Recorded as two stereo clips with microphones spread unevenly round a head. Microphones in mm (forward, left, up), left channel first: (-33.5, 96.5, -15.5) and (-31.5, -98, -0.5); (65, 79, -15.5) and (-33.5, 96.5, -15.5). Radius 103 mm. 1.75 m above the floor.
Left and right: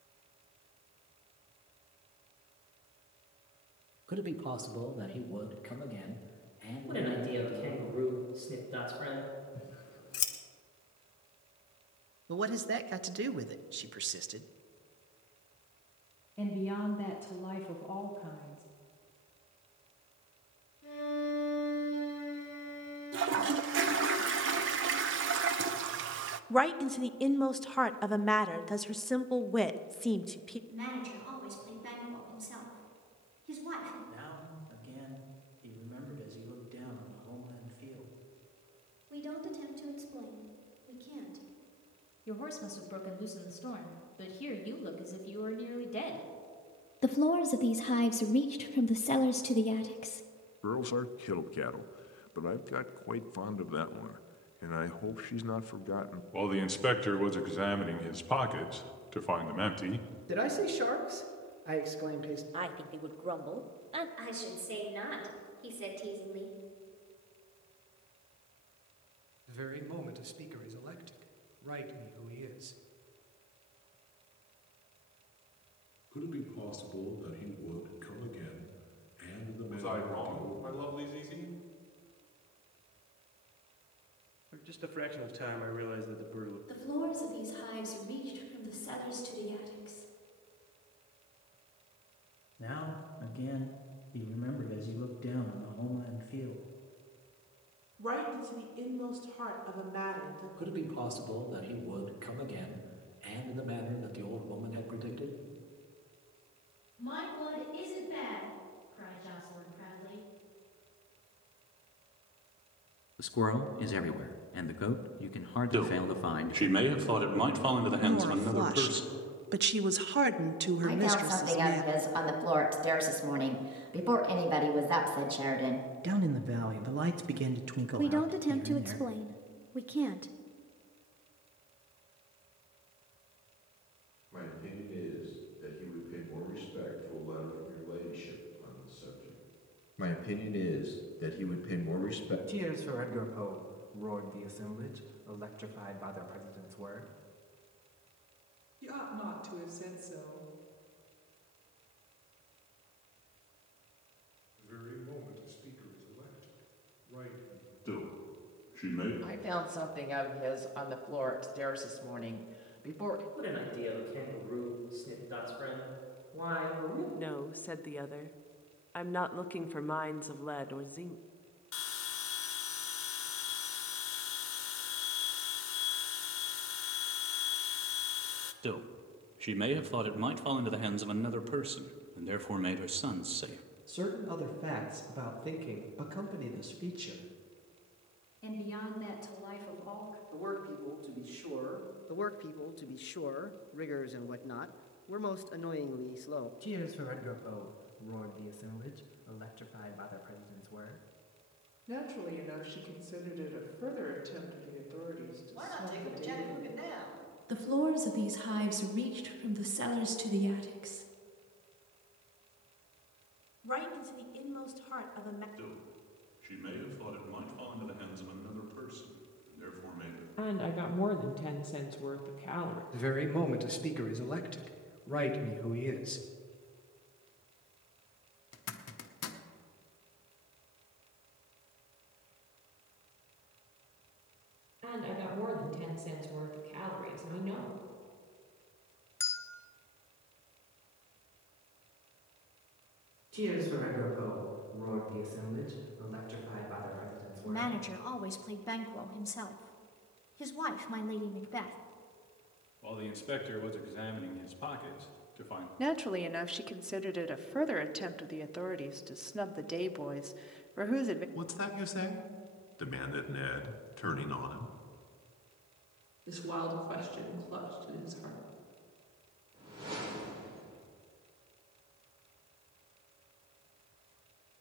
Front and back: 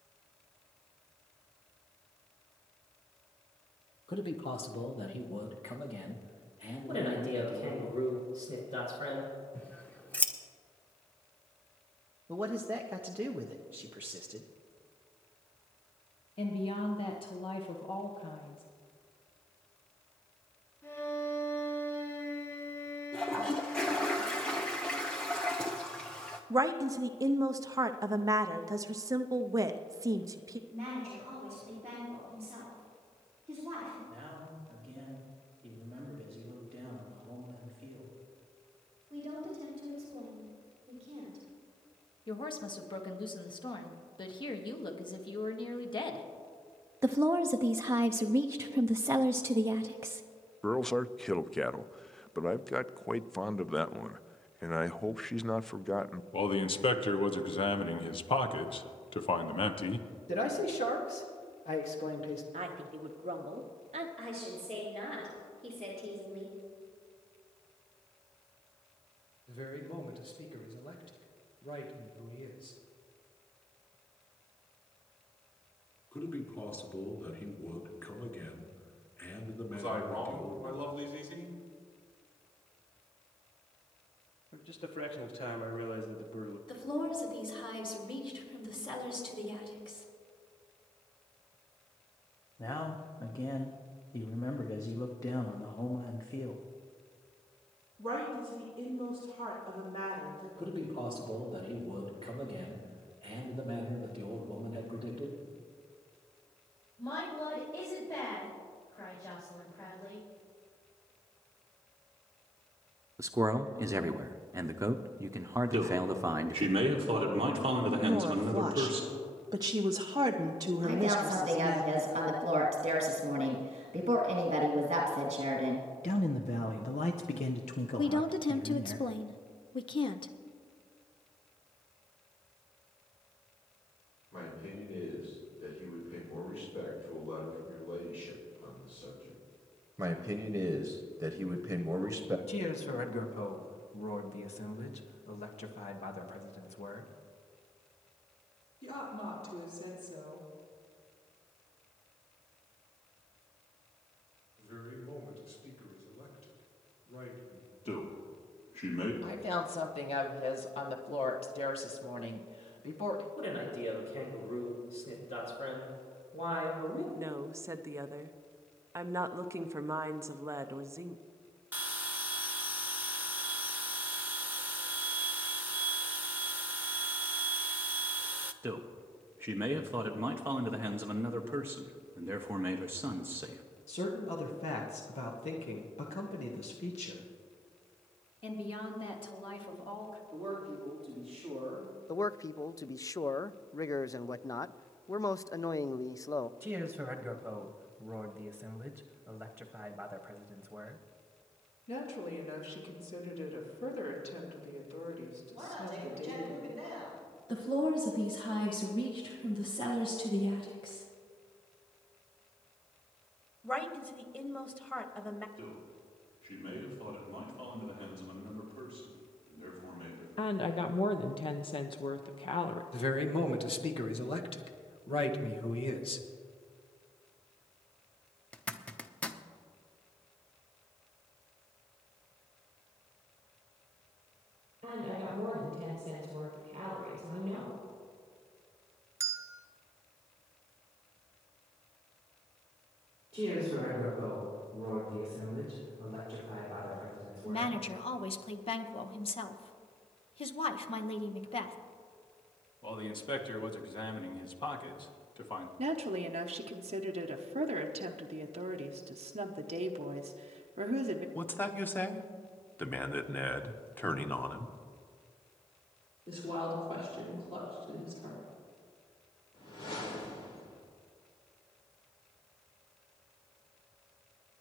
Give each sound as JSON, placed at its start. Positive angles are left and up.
{"t": 4.1, "sound": "a man speaking", "azimuth_deg": -60, "distance_m": 0.7}
{"t": 6.9, "sound": "a man speaking", "azimuth_deg": -25, "distance_m": 5.5}
{"t": 9.6, "sound": "scissors", "azimuth_deg": 65, "distance_m": 1.3}
{"t": 12.3, "sound": "a man speaking", "azimuth_deg": -115, "distance_m": 0.8}
{"t": 16.4, "sound": "a woman speaking", "azimuth_deg": 10, "distance_m": 1.1}
{"t": 20.8, "sound": "a violin", "azimuth_deg": 50, "distance_m": 6.5}
{"t": 23.1, "sound": "a toilet flushing", "azimuth_deg": -95, "distance_m": 0.5}
{"t": 26.5, "sound": "a woman speaking", "azimuth_deg": -175, "distance_m": 0.5}
{"t": 30.7, "sound": "a woman speaking", "azimuth_deg": -115, "distance_m": 4.5}
{"t": 34.1, "sound": "a man speaking", "azimuth_deg": -95, "distance_m": 4.0}
{"t": 39.1, "sound": "a woman speaking", "azimuth_deg": -130, "distance_m": 4.5}
{"t": 42.3, "sound": "a woman speaking", "azimuth_deg": 30, "distance_m": 1.6}
{"t": 47.0, "sound": "a woman speaking", "azimuth_deg": 125, "distance_m": 0.5}
{"t": 50.6, "sound": "a man speaking", "azimuth_deg": 75, "distance_m": 0.5}
{"t": 56.3, "sound": "a man speaking", "azimuth_deg": 0, "distance_m": 0.9}
{"t": 60.3, "sound": "a man speaking", "azimuth_deg": -45, "distance_m": 1.6}
{"t": 62.5, "sound": "a woman speaking", "azimuth_deg": -150, "distance_m": 1.0}
{"t": 64.2, "sound": "a woman speaking", "azimuth_deg": -100, "distance_m": 4.5}
{"t": 69.5, "sound": "a man speaking", "azimuth_deg": -75, "distance_m": 1.2}
{"t": 76.1, "sound": "a man speaking", "azimuth_deg": 55, "distance_m": 4.0}
{"t": 79.7, "sound": "a man speaking", "azimuth_deg": 10, "distance_m": 3.5}
{"t": 84.5, "sound": "a man speaking", "azimuth_deg": -45, "distance_m": 1.3}
{"t": 86.7, "sound": "a woman speaking", "azimuth_deg": 20, "distance_m": 5.5}
{"t": 92.6, "sound": "a man speaking", "azimuth_deg": 45, "distance_m": 1.1}
{"t": 98.0, "sound": "a woman speaking", "azimuth_deg": -75, "distance_m": 3.5}
{"t": 100.6, "sound": "a man speaking", "azimuth_deg": -80, "distance_m": 2.5}
{"t": 107.0, "sound": "a woman speaking", "azimuth_deg": 40, "distance_m": 5.0}
{"t": 113.2, "sound": "a man speaking", "azimuth_deg": 110, "distance_m": 0.7}
{"t": 115.7, "sound": "a man speaking", "azimuth_deg": -150, "distance_m": 1.3}
{"t": 118.0, "sound": "a woman speaking", "azimuth_deg": -120, "distance_m": 0.7}
{"t": 120.8, "sound": "a woman speaking", "azimuth_deg": -155, "distance_m": 2.5}
{"t": 126.0, "sound": "a man speaking", "azimuth_deg": -45, "distance_m": 0.6}
{"t": 128.0, "sound": "a woman speaking", "azimuth_deg": -15, "distance_m": 0.6}
{"t": 134.3, "sound": "a man speaking", "azimuth_deg": 5, "distance_m": 5.5}
{"t": 140.0, "sound": "a man speaking", "azimuth_deg": 110, "distance_m": 1.0}
{"t": 142.5, "sound": "a man speaking", "azimuth_deg": -10, "distance_m": 1.6}
{"t": 148.8, "sound": "a woman speaking", "azimuth_deg": -50, "distance_m": 4.0}
{"t": 154.6, "sound": "a man speaking", "azimuth_deg": -15, "distance_m": 6.5}
{"t": 157.8, "sound": "a man speaking", "azimuth_deg": 10, "distance_m": 2.5}
{"t": 159.2, "sound": "a woman speaking", "azimuth_deg": -5, "distance_m": 1.3}
{"t": 163.4, "sound": "a man speaking", "azimuth_deg": -15, "distance_m": 5.5}
{"t": 167.2, "sound": "a woman speaking", "azimuth_deg": 170, "distance_m": 0.5}
{"t": 171.7, "sound": "a bell", "azimuth_deg": 95, "distance_m": 0.9}
{"t": 178.6, "sound": "a man speaking", "azimuth_deg": -130, "distance_m": 0.8}
{"t": 183.9, "sound": "a man speaking", "azimuth_deg": -20, "distance_m": 1.3}
{"t": 188.4, "sound": "a woman speaking", "azimuth_deg": 15, "distance_m": 3.0}
{"t": 190.3, "sound": "a man speaking", "azimuth_deg": -100, "distance_m": 3.5}
{"t": 192.1, "sound": "a man speaking", "azimuth_deg": 50, "distance_m": 0.5}
{"t": 196.6, "sound": "a man speaking", "azimuth_deg": 90, "distance_m": 1.2}
{"t": 201.9, "sound": "a woman speaking", "azimuth_deg": -15, "distance_m": 3.0}
{"t": 205.5, "sound": "a man speaking", "azimuth_deg": -100, "distance_m": 5.0}
{"t": 207.5, "sound": "a woman speaking", "azimuth_deg": -65, "distance_m": 1.4}
{"t": 213.6, "sound": "a woman speaking", "azimuth_deg": 65, "distance_m": 1.8}
{"t": 215.6, "sound": "a man speaking", "azimuth_deg": -65, "distance_m": 3.5}
{"t": 220.4, "sound": "a woman speaking", "azimuth_deg": 20, "distance_m": 0.7}
{"t": 222.9, "sound": "a man speaking", "azimuth_deg": 5, "distance_m": 1.4}
{"t": 228.5, "sound": "a zipper", "azimuth_deg": 70, "distance_m": 1.0}
{"t": 234.8, "sound": "a woman speaking", "azimuth_deg": -140, "distance_m": 6.5}
{"t": 239.2, "sound": "a bell", "azimuth_deg": 160, "distance_m": 0.7}
{"t": 243.3, "sound": "a man speaking", "azimuth_deg": -85, "distance_m": 4.5}
{"t": 247.4, "sound": "a woman speaking", "azimuth_deg": 15, "distance_m": 1.1}
{"t": 252.8, "sound": "a man speaking", "azimuth_deg": 25, "distance_m": 1.8}
{"t": 255.8, "sound": "a woman speaking", "azimuth_deg": -175, "distance_m": 0.8}
{"t": 261.4, "sound": "a man speaking", "azimuth_deg": 60, "distance_m": 1.3}
{"t": 266.3, "sound": "a woman speaking", "azimuth_deg": -70, "distance_m": 4.5}
{"t": 269.5, "sound": "a whoosh", "azimuth_deg": -30, "distance_m": 2.0}